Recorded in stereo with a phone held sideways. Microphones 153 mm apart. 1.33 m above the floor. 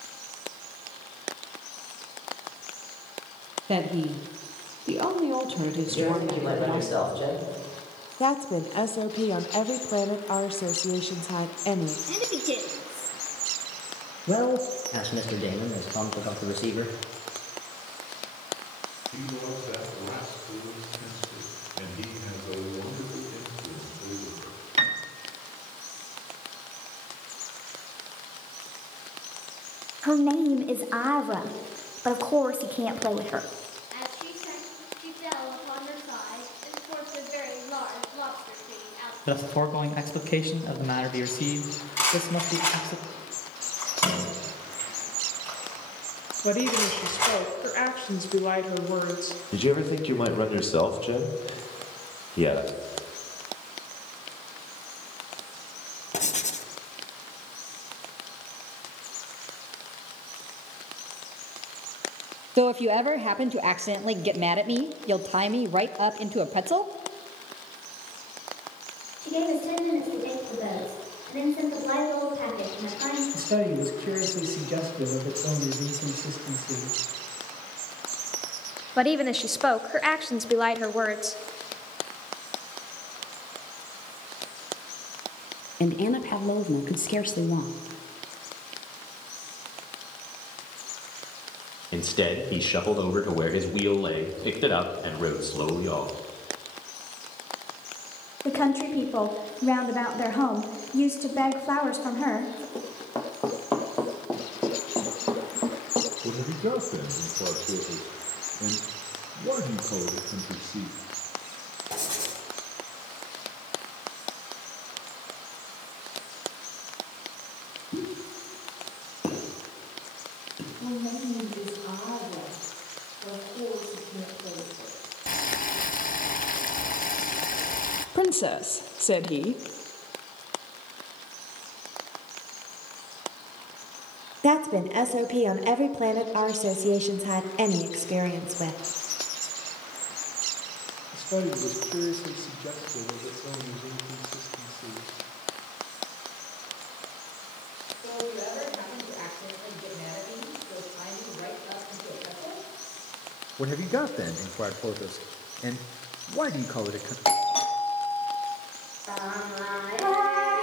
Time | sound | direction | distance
3.7 | a woman speaking | 40° right (ahead or behind) | 0.9 m
5.9 | a man speaking | 30° left (ahead or behind) | 5 m
8.2 | a woman speaking | 40° left (ahead or behind) | 0.7 m
12.1 | a woman speaking | 45° right (ahead or behind) | 0.8 m
14.3 | a man speaking | 45° left (ahead or behind) | 1.0 m
19.1 | a man speaking | 75° left (ahead or behind) | 3.5 m
24.8 | a piano | 50° right (ahead or behind) | 1.4 m
30.0 | a woman speaking | 10° right (ahead or behind) | 1.1 m
33.9 | a woman speaking | 70° left (ahead or behind) | 3 m
39.3 | a man speaking | 70° left (ahead or behind) | 1.2 m
42.0 | a rattle | 15° left (ahead or behind) | 6.5 m
46.4 | a woman speaking | 60° left (ahead or behind) | 1.4 m
49.5 | a man speaking | 40° left (ahead or behind) | 1.3 m
56.1 | writing | 50° left (ahead or behind) | 0.8 m
62.6 | a woman speaking | 45° right (ahead or behind) | 0.5 m
69.2 | a woman speaking | 80° left | 6.5 m
73.3 | a man speaking | 70° right (ahead or behind) | 1.6 m
79.0 | a woman speaking | centre (ahead or behind) | 0.7 m
85.8 | a woman speaking | 60° left (ahead or behind) | 0.9 m
91.9 | a man speaking | 30° left (ahead or behind) | 1.3 m
98.5 | a woman speaking | 15° left (ahead or behind) | 1.5 m
102.8 | running footsteps | 20° left (ahead or behind) | 2 m
106.2 | a man speaking | 50° right (ahead or behind) | 0.9 m
111.9 | writing | 30° right (ahead or behind) | 3 m
117.9 | a pop | 50° left (ahead or behind) | 2 m
120.8 | a woman speaking | 80° left | 3.5 m
125.3 | boiling | 65° left (ahead or behind) | 0.6 m
128.2 | a woman speaking | 35° left (ahead or behind) | 0.5 m
134.4 | a woman speaking | 50° right (ahead or behind) | 0.9 m
141.1 | a man speaking | 35° left (ahead or behind) | 1.6 m
148.0 | a woman speaking | 85° left | 4.5 m
153.6 | a man speaking | 20° left (ahead or behind) | 0.7 m
157.2 | a doorbell | 40° left (ahead or behind) | 0.9 m
159.1 | singing | 5° left (ahead or behind) | 3 m